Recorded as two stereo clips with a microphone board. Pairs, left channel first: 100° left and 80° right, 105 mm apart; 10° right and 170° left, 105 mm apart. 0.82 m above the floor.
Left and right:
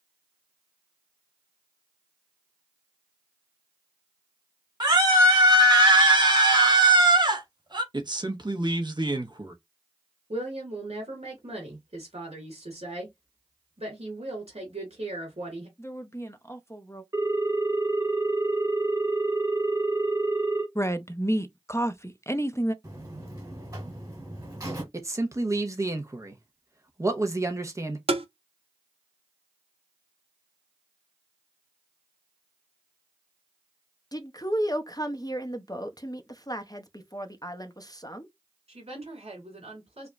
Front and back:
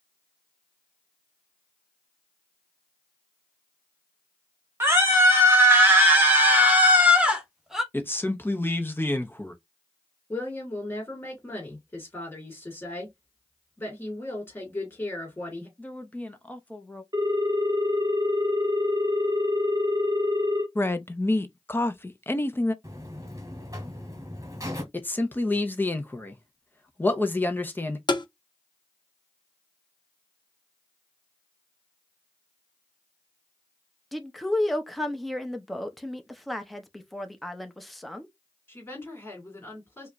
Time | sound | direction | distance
4.8 | a scream | 125° right | 2.5 m
7.9 | a man speaking | 70° right | 1.1 m
10.3 | a woman speaking | 80° right | 2.5 m
15.8 | a woman speaking | 55° left | 0.8 m
17.1 | a ringtone | 135° right | 1.1 m
20.8 | a woman speaking | 50° left | 0.6 m
22.8 | a buzzer | 135° right | 1.6 m
24.9 | a man speaking | 65° right | 0.8 m
28.1 | tapping | 55° right | 0.6 m
34.1 | a woman speaking | 80° left | 0.7 m
38.7 | a woman speaking | 80° right | 2.5 m